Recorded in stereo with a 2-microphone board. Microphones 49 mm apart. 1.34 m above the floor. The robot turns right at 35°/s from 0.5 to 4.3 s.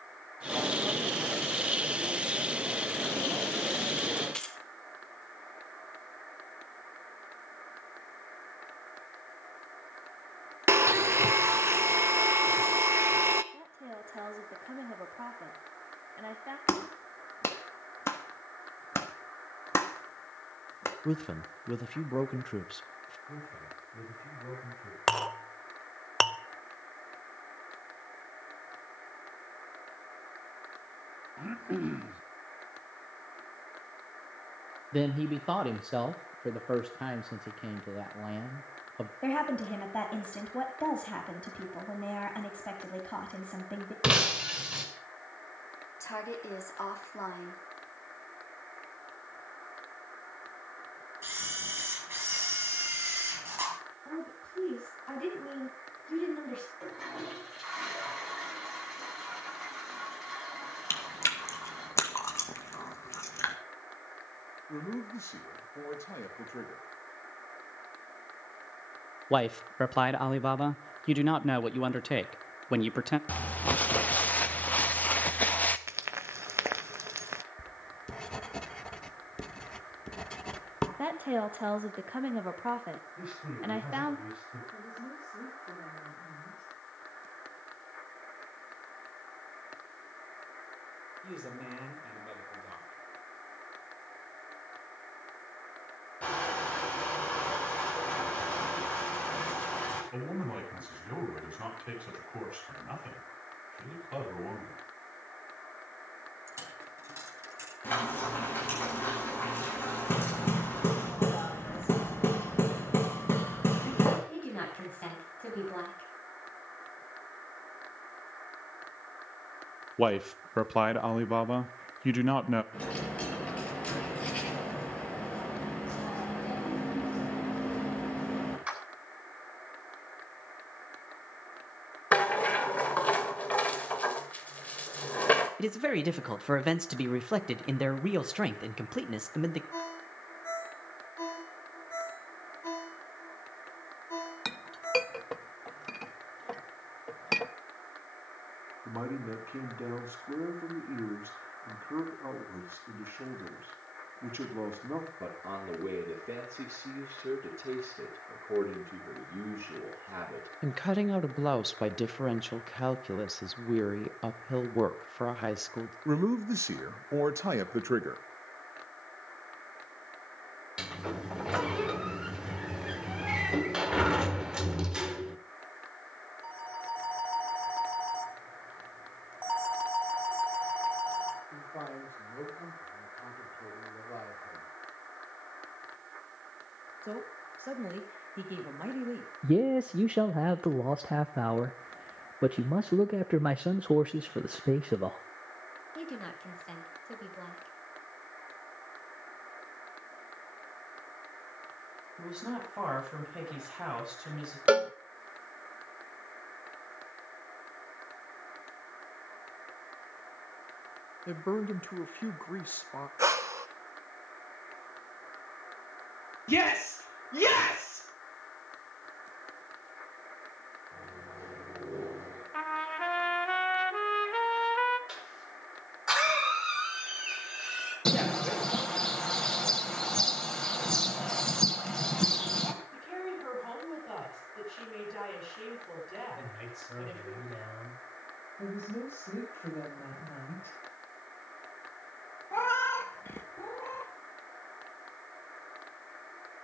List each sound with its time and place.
4.3 s keys jangling: 15° left (ahead or behind), 1.3 m
10.7 s a blender: 60° right (ahead or behind), 0.6 m
13.5 s a woman speaking: 55° right (ahead or behind), 2.5 m
16.7 s a clap: 60° left (ahead or behind), 1.4 m
21.1 s a man speaking: 10° left (ahead or behind), 0.8 m
23.3 s a man speaking: 70° left (ahead or behind), 6.5 m
25.1 s a clink: 5° left (ahead or behind), 0.9 m
31.4 s throat clearing: 30° right (ahead or behind), 1.0 m
34.9 s a man speaking: 15° right (ahead or behind), 1.0 m
39.2 s a woman speaking: 30° left (ahead or behind), 3 m
44.0 s breaking glass: 20° right (ahead or behind), 3 m
46.0 s a woman speaking: 80° left, 3 m
51.2 s a camera shutter: 55° right (ahead or behind), 5.5 m
54.0 s a woman speaking: 20° left (ahead or behind), 10 m
56.8 s a toilet flushing: 5° right (ahead or behind), 8.5 m
60.9 s chewing: 75° left (ahead or behind), 1.7 m
64.7 s a man speaking: 65° left (ahead or behind), 2.5 m
69.3 s a man speaking: 10° left (ahead or behind), 0.7 m
73.3 s crumpling: 35° left (ahead or behind), 0.7 m
75.9 s frying: 65° right (ahead or behind), 0.6 m
77.6 s writing: 15° left (ahead or behind), 1.0 m
81.0 s a woman speaking: 35° right (ahead or behind), 1.6 m
83.2 s a man speaking: 25° right (ahead or behind), 9 m
84.7 s a woman speaking: 20° left (ahead or behind), 4.5 m
91.2 s a man speaking: 20° right (ahead or behind), 4.5 m
96.2 s crushing: 30° left (ahead or behind), 9 m
100.1 s a man speaking: 25° right (ahead or behind), 9 m
106.5 s a dropped coin: 70° right (ahead or behind), 3 m
107.8 s frying: 45° left (ahead or behind), 9 m
110.1 s hammering: 55° left (ahead or behind), 3 m
114.3 s a woman speaking: 35° left (ahead or behind), 8 m
120.0 s a man speaking: 5° right (ahead or behind), 0.7 m
122.7 s a dropped coin: 25° left (ahead or behind), 6.5 m
128.7 s a clap: 25° right (ahead or behind), 9.5 m
132.1 s a rattle: 30° left (ahead or behind), 1.6 m
135.6 s a man speaking: 15° right (ahead or behind), 1.2 m
139.7 s a ringtone: 55° left (ahead or behind), 6 m
144.4 s a clink: 5° left (ahead or behind), 0.6 m
148.8 s a man speaking: 55° right (ahead or behind), 3.5 m
155.2 s a man speaking: 75° right (ahead or behind), 3.5 m
160.6 s a woman speaking: 5° right (ahead or behind), 0.8 m
166.1 s a man speaking: 70° right (ahead or behind), 0.8 m
170.8 s a sliding door: 15° right (ahead or behind), 1.3 m
176.4 s a phone ringing: 30° right (ahead or behind), 2.5 m
181.5 s a man speaking: 50° left (ahead or behind), 5 m
187.0 s a woman speaking: 45° right (ahead or behind), 2.5 m
189.4 s a man speaking: 25° right (ahead or behind), 0.6 m
195.9 s a woman speaking: 15° left (ahead or behind), 3 m
202.2 s a woman speaking: 15° right (ahead or behind), 9 m
204.7 s a cowbell: 25° right (ahead or behind), 0.7 m
211.3 s a woman speaking: 40° left (ahead or behind), 0.9 m
213.2 s breathing: 85° right, 0.7 m
216.5 s a shout: 65° left (ahead or behind), 4.5 m
220.9 s a microwave: 60° right (ahead or behind), 4.5 m
222.5 s a trumpet: 15° left (ahead or behind), 1.5 m
225.1 s a cough: 15° right (ahead or behind), 5.5 m
228.1 s a bird: 15° left (ahead or behind), 2 m
232.9 s a woman speaking: 10° left (ahead or behind), 10 m
236.3 s a man speaking: 5° right (ahead or behind), 6.5 m
238.6 s a woman speaking: 50° left (ahead or behind), 7 m
242.5 s a cat meowing: 50° left (ahead or behind), 1.0 m